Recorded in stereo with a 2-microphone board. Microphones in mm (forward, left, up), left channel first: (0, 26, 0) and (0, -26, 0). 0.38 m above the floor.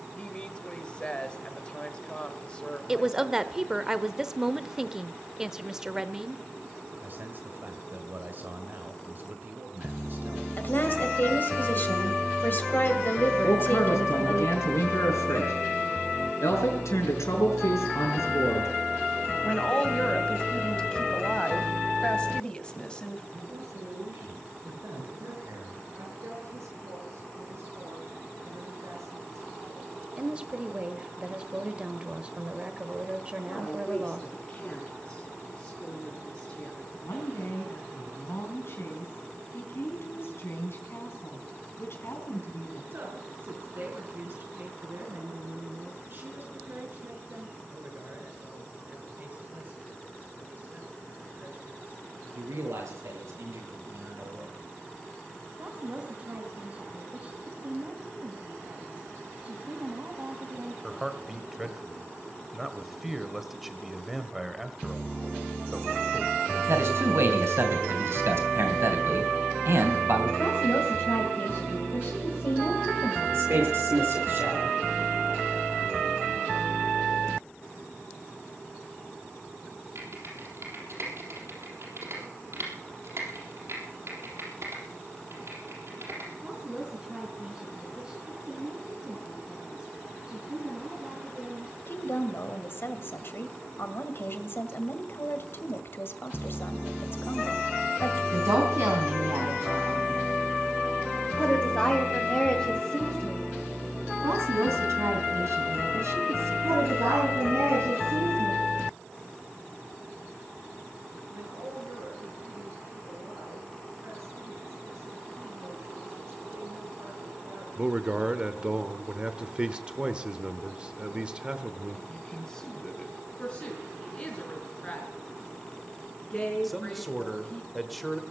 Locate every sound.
0.2 s a woman speaking: 20° left (ahead or behind), 1.4 m
2.9 s a woman speaking: 10° right (ahead or behind), 0.8 m
7.0 s a man speaking: 40° right (ahead or behind), 2 m
10.6 s a woman speaking: 45° left (ahead or behind), 2 m
13.4 s a man speaking: 75° left (ahead or behind), 5 m
19.4 s a woman speaking: 20° left (ahead or behind), 1.9 m
23.3 s a man speaking: 70° right (ahead or behind), 6.5 m
25.9 s a woman speaking: 80° right, 7.5 m
30.1 s a woman speaking: 20° right (ahead or behind), 1.2 m
33.5 s a woman speaking: 25° left (ahead or behind), 5.5 m
36.9 s a woman speaking: 55° left (ahead or behind), 3.5 m
42.9 s a woman speaking: 45° right (ahead or behind), 5.5 m
47.7 s a man speaking: 40° right (ahead or behind), 6 m
52.4 s a man speaking: 75° right (ahead or behind), 6 m
55.6 s a woman speaking: 45° right (ahead or behind), 3 m
60.8 s a man speaking: 5° right (ahead or behind), 1.6 m
66.7 s a man speaking: 55° right (ahead or behind), 3 m
70.4 s a woman speaking: 60° left (ahead or behind), 2.5 m
73.3 s a man speaking: 55° right (ahead or behind), 7.5 m
80.0 s typing on a keyboard: 65° right (ahead or behind), 4 m
86.4 s a woman speaking: 20° right (ahead or behind), 3.5 m
91.9 s a woman speaking: 50° left (ahead or behind), 1.7 m
98.3 s a woman speaking: 60° right (ahead or behind), 3 m
101.4 s a woman speaking: 20° left (ahead or behind), 1.6 m
104.2 s a woman speaking: 70° right (ahead or behind), 3 m
106.6 s a woman speaking: 80° right, 8.5 m
111.3 s a woman speaking: 60° right (ahead or behind), 7.5 m
117.8 s a man speaking: 20° right (ahead or behind), 0.8 m
122.1 s a man speaking: 15° left (ahead or behind), 4.5 m
123.4 s a woman speaking: 25° left (ahead or behind), 4 m
126.6 s a man speaking: centre (ahead or behind), 1.5 m